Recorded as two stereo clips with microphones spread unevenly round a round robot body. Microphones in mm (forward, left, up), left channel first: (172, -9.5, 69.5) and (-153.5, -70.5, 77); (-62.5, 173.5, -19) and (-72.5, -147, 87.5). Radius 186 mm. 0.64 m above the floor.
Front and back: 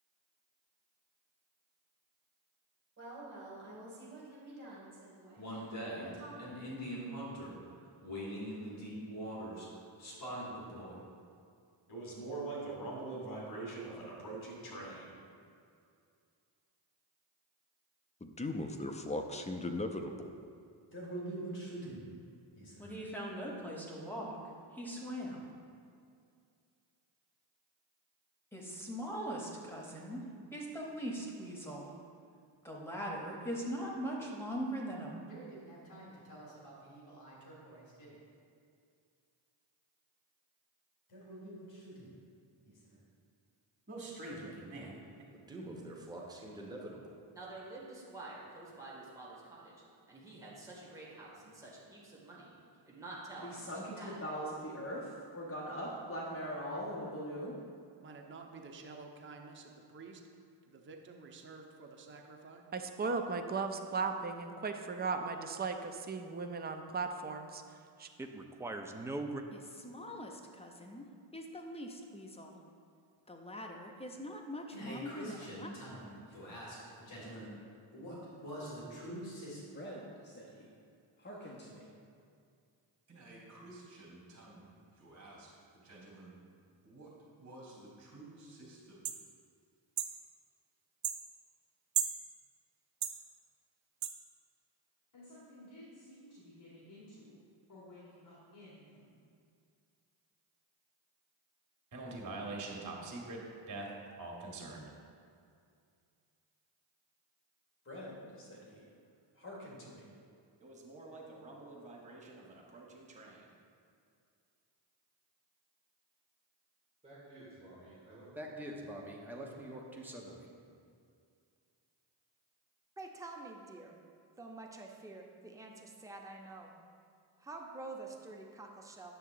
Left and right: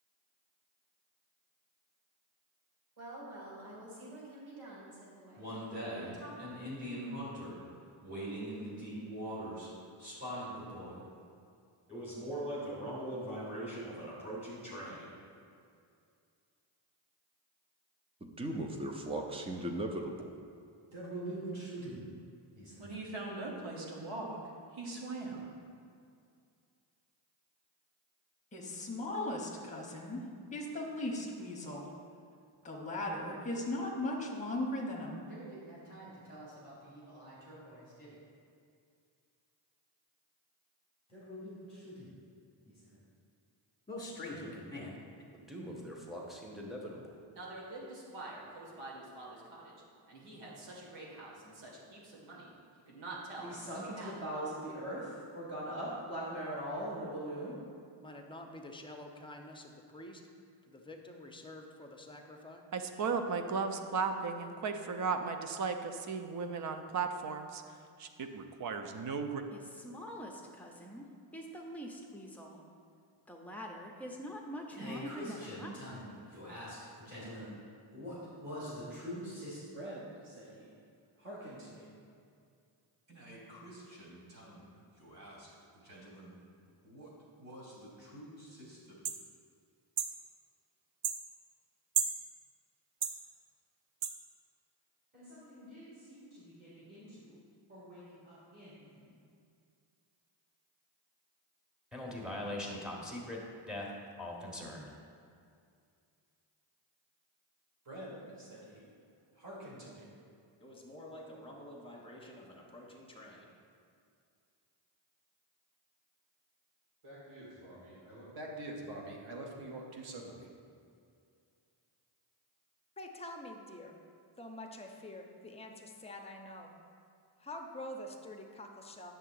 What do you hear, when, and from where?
3.0 s a woman speaking: 115° right, 3.5 m; by 6.4 s 105° right, 5 m
5.4 s a man speaking: 25° right, 3 m
11.9 s a man speaking: straight ahead, 2.5 m
18.2 s a man speaking: 5° left, 0.5 m
20.9 s a man speaking: 45° right, 3 m
22.8 s a woman speaking: 75° right, 1.5 m
28.5 s a woman speaking: 90° left, 1.0 m
35.3 s a man speaking: 20° right, 3 m
41.1 s a man speaking: 15° right, 3 m
43.9 s a man speaking: 145° left, 1.7 m
45.3 s a man speaking: 125° left, 1.1 m
47.3 s a man speaking: 90° right, 2 m
53.4 s a woman speaking: 25° right, 1.4 m
58.0 s a man speaking: 145° left, 0.8 m
62.7 s a woman speaking: 125° right, 0.6 m
68.2 s a man speaking: 90° right, 0.6 m
69.5 s a woman speaking: 60° left, 0.7 m
74.7 s a man speaking: 25° right, 3 m
79.7 s a man speaking: 30° right, 1.1 m
83.1 s a man speaking: 120° right, 3.5 m
89.0 s hammering: 135° right, 0.6 m
95.1 s a woman speaking: 20° right, 2 m
101.9 s a man speaking: 170° left, 1.6 m
107.8 s a man speaking: 40° right, 2.5 m
110.6 s a man speaking: 130° left, 1.3 m
117.0 s a man speaking: 100° right, 2.5 m
118.3 s a man speaking: 85° right, 1.2 m
123.0 s a woman speaking: 115° left, 0.7 m